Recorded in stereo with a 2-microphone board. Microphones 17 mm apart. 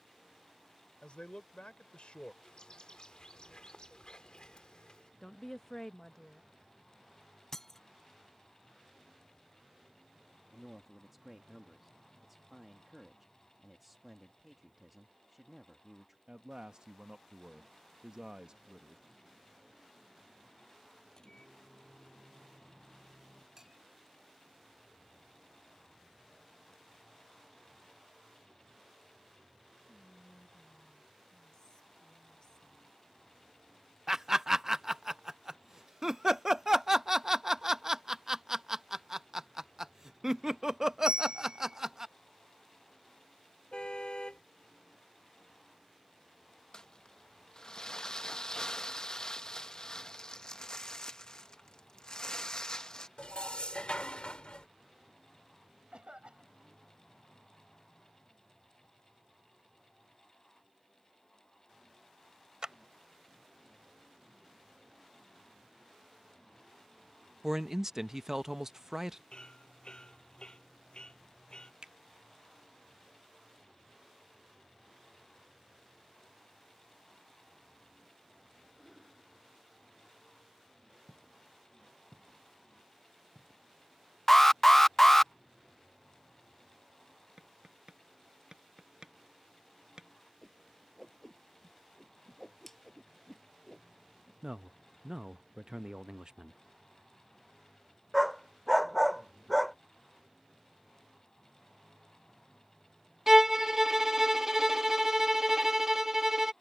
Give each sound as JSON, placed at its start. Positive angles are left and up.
{"t": 1.0, "sound": "a man speaking", "side_deg": 80}
{"t": 2.4, "sound": "a bird", "side_deg": 55}
{"t": 5.2, "sound": "a woman speaking", "side_deg": 20}
{"t": 7.5, "sound": "breaking glass", "side_deg": 20}
{"t": 10.5, "sound": "a man speaking", "side_deg": -10}
{"t": 16.3, "sound": "a man speaking", "side_deg": -50}
{"t": 21.1, "sound": "a microwave", "side_deg": 35}
{"t": 23.6, "sound": "a bell", "side_deg": -25}
{"t": 29.9, "sound": "whispering", "side_deg": 35}
{"t": 34.1, "sound": "laughter", "side_deg": -25}
{"t": 41.1, "sound": "a bell", "side_deg": -55}
{"t": 43.7, "sound": "a car horn", "side_deg": 65}
{"t": 46.7, "sound": "crumpling", "side_deg": 40}
{"t": 53.2, "sound": "dishes clattering", "side_deg": 75}
{"t": 55.9, "sound": "a cough", "side_deg": -85}
{"t": 62.6, "sound": "a clap", "side_deg": -40}
{"t": 67.4, "sound": "a man speaking", "side_deg": -25}
{"t": 69.3, "sound": "hammering", "side_deg": 55}
{"t": 71.8, "sound": "a finger snap", "side_deg": -65}
{"t": 78.8, "sound": "breathing", "side_deg": 0}
{"t": 81.1, "sound": "footsteps", "side_deg": 15}
{"t": 84.3, "sound": "an alarm", "side_deg": 15}
{"t": 87.4, "sound": "tapping", "side_deg": -45}
{"t": 90.4, "sound": "a whoosh", "side_deg": 20}
{"t": 94.4, "sound": "a man speaking", "side_deg": -45}
{"t": 98.1, "sound": "a dog barking", "side_deg": 5}
{"t": 103.3, "sound": "a violin", "side_deg": -20}